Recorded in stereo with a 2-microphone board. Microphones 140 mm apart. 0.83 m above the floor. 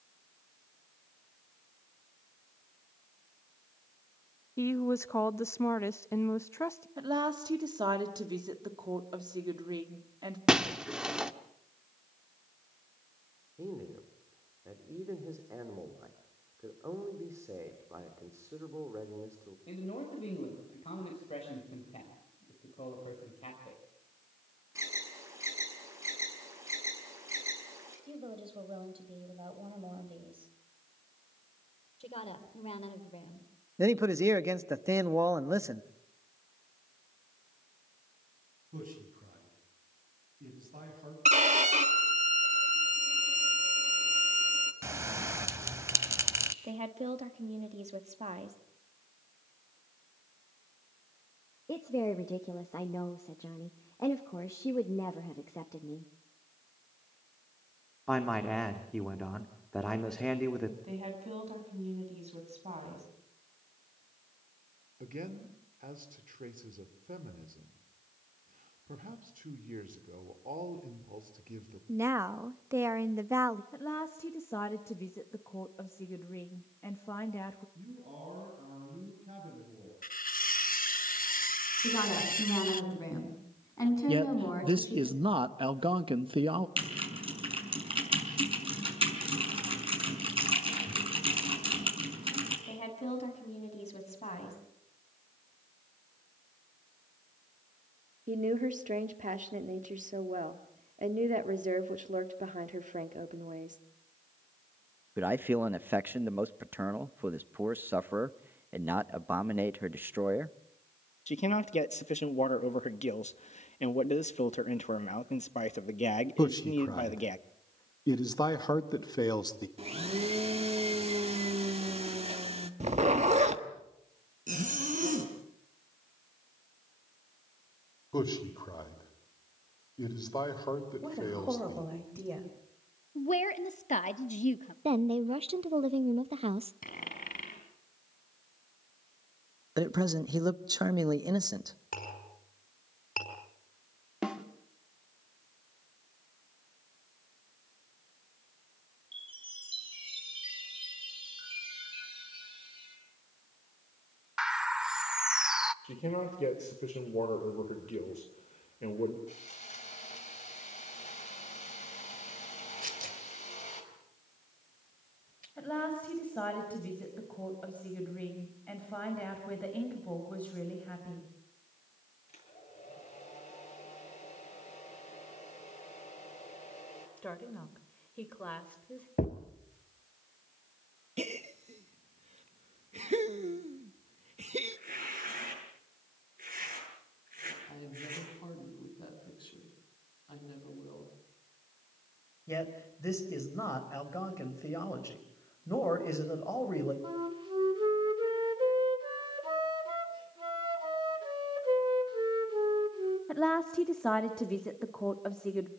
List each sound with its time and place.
4.6 s a woman speaking: 20° left (ahead or behind), 0.6 m
7.0 s a woman speaking: 30° right (ahead or behind), 2 m
10.5 s breaking glass: 5° right (ahead or behind), 1.3 m
13.6 s a man speaking: 20° right (ahead or behind), 2.5 m
19.7 s a man speaking: 45° left (ahead or behind), 5 m
24.8 s an alarm: 20° right (ahead or behind), 6.5 m
28.1 s a woman speaking: 40° right (ahead or behind), 4 m
32.0 s a woman speaking: 45° left (ahead or behind), 3 m
33.8 s a man speaking: 20° right (ahead or behind), 0.8 m
38.7 s a man speaking: 85° right, 7.5 m
41.2 s a violin: 55° right (ahead or behind), 1.7 m
44.8 s a bell: 20° right (ahead or behind), 1.1 m
46.6 s a woman speaking: 50° right (ahead or behind), 1.9 m
51.7 s a woman speaking: 20° left (ahead or behind), 1.1 m
58.1 s a man speaking: 5° left (ahead or behind), 1.8 m
60.8 s a woman speaking: 50° right (ahead or behind), 6.5 m
65.0 s a man speaking: 75° right (ahead or behind), 2.5 m
71.9 s a woman speaking: 20° right (ahead or behind), 0.8 m
73.7 s a woman speaking: 20° left (ahead or behind), 1.3 m
77.8 s a man speaking: 60° right (ahead or behind), 9.5 m
80.0 s cutlery clinking: 90° left, 0.7 m
81.8 s a woman speaking: 25° left (ahead or behind), 8.5 m
84.1 s a man speaking: 40° right (ahead or behind), 1.0 m
86.8 s typing on a keyboard: 40° right (ahead or behind), 5 m
92.7 s a woman speaking: 50° left (ahead or behind), 7.5 m
98.3 s a woman speaking: 65° right (ahead or behind), 1.7 m
105.2 s a man speaking: 15° right (ahead or behind), 0.6 m
111.3 s a man speaking: 55° left (ahead or behind), 0.8 m
116.4 s a man speaking: 30° left (ahead or behind), 1.2 m
119.8 s a blender: 45° right (ahead or behind), 1.5 m
122.8 s a zipper: 55° right (ahead or behind), 1.3 m
124.5 s a zipper: 70° right (ahead or behind), 4 m
128.1 s a man speaking: 30° left (ahead or behind), 3.5 m
131.0 s a woman speaking: 20° right (ahead or behind), 4 m
133.2 s a woman speaking: 60° left (ahead or behind), 1.2 m
134.8 s a woman speaking: 45° right (ahead or behind), 0.6 m
136.8 s a dropped coin: 80° left, 5.5 m
139.8 s a man speaking: 30° right (ahead or behind), 0.6 m
141.9 s a clink: 80° left, 5.5 m
144.2 s a snare drum: 5° right (ahead or behind), 1.7 m
149.1 s a chime: 35° right (ahead or behind), 5.5 m
154.4 s a bird: 5° right (ahead or behind), 0.7 m
155.8 s a man speaking: 55° left (ahead or behind), 2.5 m
159.3 s sawing: 55° left (ahead or behind), 5 m
162.8 s tearing paper: 80° right, 3 m
165.6 s a woman speaking: 10° left (ahead or behind), 5.5 m
172.3 s a hair dryer: 55° left (ahead or behind), 7 m
177.2 s a woman speaking: 10° left (ahead or behind), 3 m
179.2 s a thud: 70° left (ahead or behind), 2 m
181.2 s a gasp: 55° right (ahead or behind), 0.8 m
184.7 s tearing paper: 90° right, 10 m
187.7 s a woman speaking: 35° left (ahead or behind), 8 m
192.5 s a man speaking: 20° left (ahead or behind), 5 m
197.0 s a flute: 35° right (ahead or behind), 2.5 m
203.3 s a woman speaking: 5° left (ahead or behind), 1.5 m